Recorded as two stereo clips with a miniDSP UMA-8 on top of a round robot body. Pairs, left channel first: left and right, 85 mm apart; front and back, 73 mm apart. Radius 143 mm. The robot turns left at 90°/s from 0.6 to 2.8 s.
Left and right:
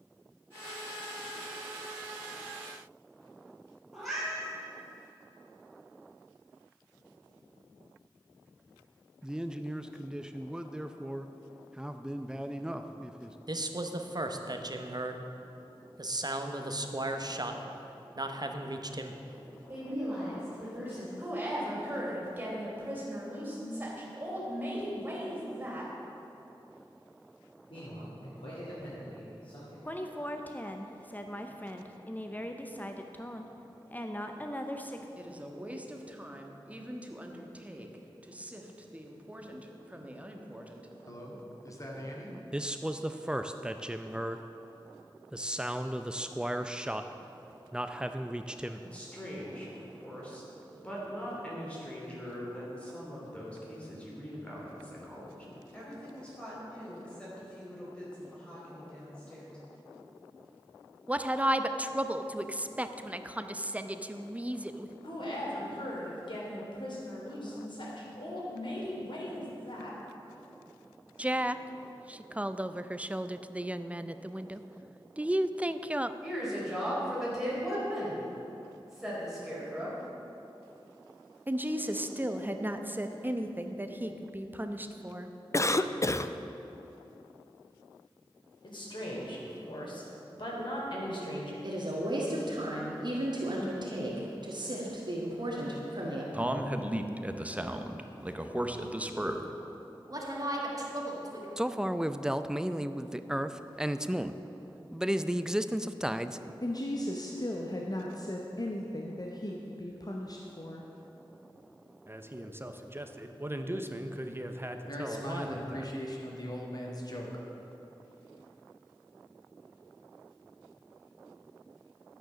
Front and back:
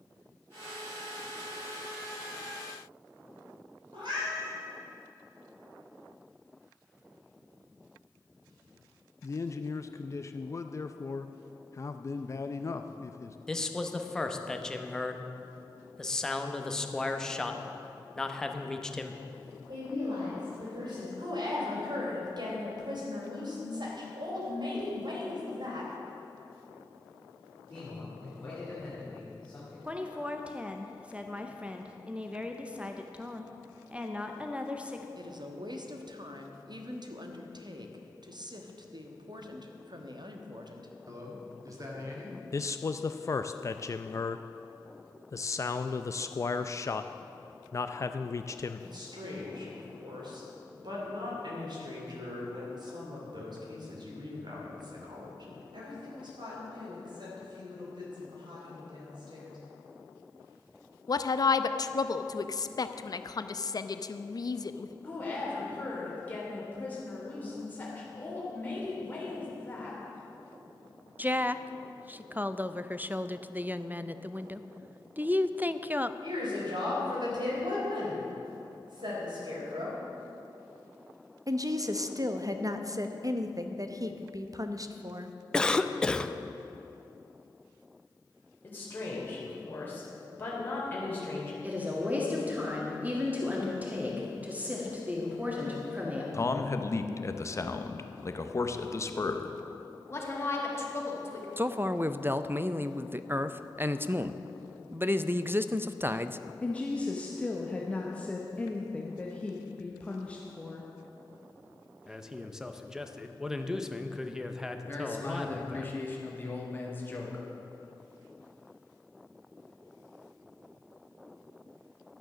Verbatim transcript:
The engineer's condition would therefore have been bad enough if his... This was the first that Jim heard. The sound of the squire's shot not having reached him. They realized the person who ever heard of getting a prisoner loose in such old maid ways as that. Meanwhile, they waited a minute. twenty-four ten, said my friend in a very decided tone, and not another six. It is a waste of time even to undertake to sift the important from the unimportant. Hello, is that Annie? This was the first that Jim heard. The sound of the squire's shot not having reached him. Strange, of course, but not any stranger than some of those cases you read about in psychology. Everything was fought new except a few little bits of mahogany downstairs. What had I but trouble to expect when I condescended to reason with... Who ever heard of getting a prisoner loose in such old maid ways as that? Jack, she called over her shoulder to the young man at the window. Do you think you're... Here's a job for the Tin Woodman, said the Scarecrow. And Jesus still had not said anything that he could be punished for. It's strange, of course, but not any stranger. It is a waste of time even to undertake to sift the important from the... Tom had leaped at the sound, like a horse at the spur. What have I but trouble to... So far we've dealt mainly with the earth and its moon. But is the existence of tides... And Jesus still had not said anything that he could be punished for. As he himself suggested, what inducement could he have had to tell us? Very smiling appreciation of the old man's joke.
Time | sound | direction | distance
3.9 | a cat meowing | straight behind | 4 m
9.2 | a man speaking | 10° right | 0.6 m
13.5 | a man speaking | 80° right | 1.1 m
19.7 | a woman speaking | 160° right | 4 m
21.2 | a woman speaking | 160° right | 3.5 m
27.7 | a man speaking | 75° left | 2.5 m
29.9 | a woman speaking | 130° left | 0.9 m
35.2 | a woman speaking | 165° right | 1.3 m
41.1 | a man speaking | 140° left | 2 m
42.5 | a man speaking | 15° right | 0.5 m
48.8 | a woman speaking | 165° left | 3 m
55.7 | a woman speaking | 170° left | 4 m
61.1 | a woman speaking | 20° right | 0.7 m
65.0 | a woman speaking | 70° left | 3.5 m
71.2 | a woman speaking | 145° right | 0.6 m
76.2 | a woman speaking | 175° right | 4.5 m
81.5 | a woman speaking | 155° right | 0.9 m
85.5 | a cough | 75° left | 0.7 m
88.6 | a woman speaking | 65° left | 3 m
91.6 | a woman speaking | 110° right | 1.8 m
96.3 | a man speaking | 25° right | 1.0 m
100.1 | a woman speaking | 50° right | 2.5 m
101.6 | a man speaking | 165° right | 0.6 m
106.6 | a woman speaking | 70° left | 1.1 m
112.1 | a man speaking | 105° right | 1.0 m
114.9 | a man speaking | 60° left | 2 m